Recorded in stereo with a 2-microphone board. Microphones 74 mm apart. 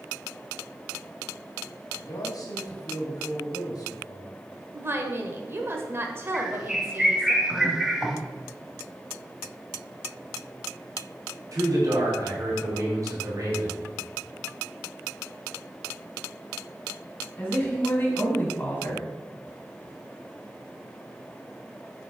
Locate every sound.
1.9 s a man speaking: 60° left (ahead or behind), 1.8 m
4.7 s a woman speaking: 30° right (ahead or behind), 0.9 m
6.3 s a bird: 5° right (ahead or behind), 0.9 m
11.5 s a man speaking: 50° right (ahead or behind), 2.5 m
17.4 s a woman speaking: 25° left (ahead or behind), 2.5 m